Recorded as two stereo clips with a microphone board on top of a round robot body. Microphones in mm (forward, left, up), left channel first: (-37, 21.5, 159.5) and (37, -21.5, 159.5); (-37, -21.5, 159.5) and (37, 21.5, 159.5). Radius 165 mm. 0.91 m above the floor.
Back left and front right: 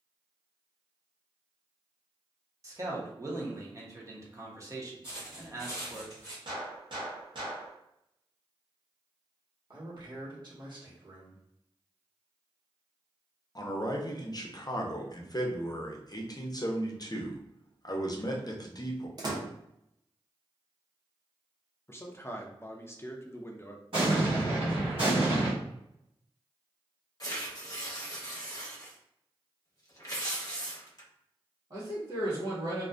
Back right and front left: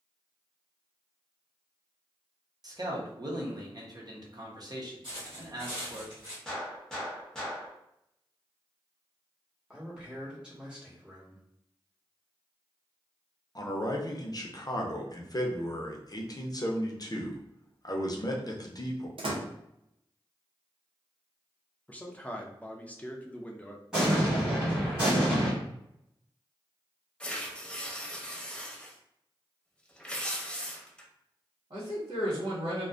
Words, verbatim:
Scout willingly entered into conversation and asked for I repaired to my stateroom. On arriving in Chicago in February eighteen seventy-two, I was met at the depot. For some time, Bobby stared through the window at I think there is one right up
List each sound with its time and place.
2.6 s a man speaking: 10° left, 1.0 m
5.0 s footsteps: straight ahead, 1.6 m; by 6.3 s 115° left, 1.0 m
6.5 s a gunshot: 65° right, 0.5 m
9.7 s a man speaking: 50° right, 1.4 m
13.6 s a man speaking: straight behind, 0.7 m
19.2 s a door slam: 15° left, 0.7 m
21.9 s a man speaking: 155° left, 0.7 m
23.9 s an explosion: 55° right, 1.0 m
27.2 s tearing paper: 135° left, 0.9 m
31.7 s a man speaking: straight ahead, 1.4 m